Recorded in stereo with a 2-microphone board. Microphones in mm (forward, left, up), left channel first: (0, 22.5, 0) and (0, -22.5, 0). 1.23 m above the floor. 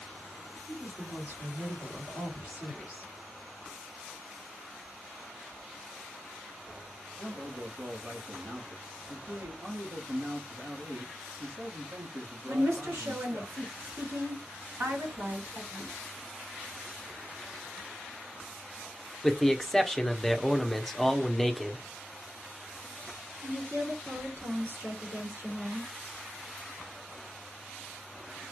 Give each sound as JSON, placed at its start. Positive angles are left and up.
{"t": 0.7, "sound": "a woman speaking", "side_deg": -55, "distance_m": 3.5}
{"t": 7.2, "sound": "a man speaking", "side_deg": -75, "distance_m": 3.0}
{"t": 12.5, "sound": "a woman speaking", "side_deg": -80, "distance_m": 2.5}
{"t": 19.2, "sound": "a man speaking", "side_deg": 10, "distance_m": 0.7}
{"t": 23.4, "sound": "a woman speaking", "side_deg": -70, "distance_m": 4.5}